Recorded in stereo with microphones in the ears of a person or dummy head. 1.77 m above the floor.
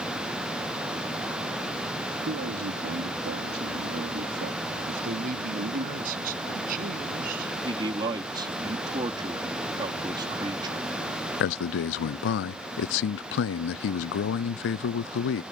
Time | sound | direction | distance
2.2 | a man speaking | 60° right (ahead or behind) | ?
4.9 | a man speaking | 50° right (ahead or behind) | ?
7.6 | a man speaking | 25° right (ahead or behind) | ?
11.4 | a man speaking | 65° left (ahead or behind) | ?